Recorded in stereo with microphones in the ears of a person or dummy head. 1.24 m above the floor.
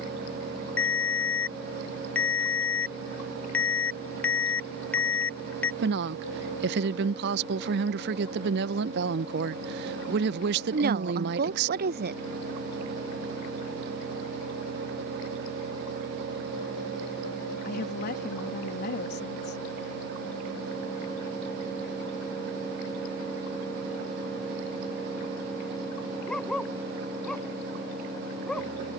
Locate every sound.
0.8 s a ringtone: 5° left (ahead or behind)
5.8 s a woman speaking: 60° right (ahead or behind)
10.7 s a woman speaking: 50° right (ahead or behind)
17.6 s a woman speaking: 55° left (ahead or behind)
26.3 s a dog barking: 5° left (ahead or behind)